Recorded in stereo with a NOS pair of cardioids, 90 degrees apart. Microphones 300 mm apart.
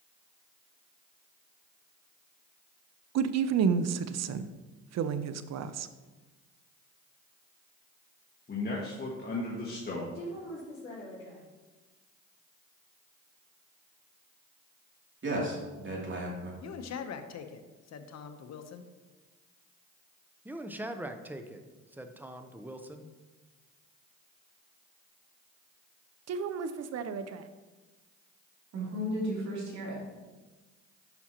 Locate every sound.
3.1 s a woman speaking: 60° right, 0.6 m
8.5 s a man speaking: 30° left, 1.6 m
10.1 s a woman speaking: 40° left, 4 m
15.2 s a man speaking: 40° right, 3 m
16.6 s a man speaking: 60° left, 1.0 m
20.4 s a man speaking: 5° right, 0.8 m
26.3 s a woman speaking: 55° right, 0.7 m
28.7 s a woman speaking: 65° right, 3 m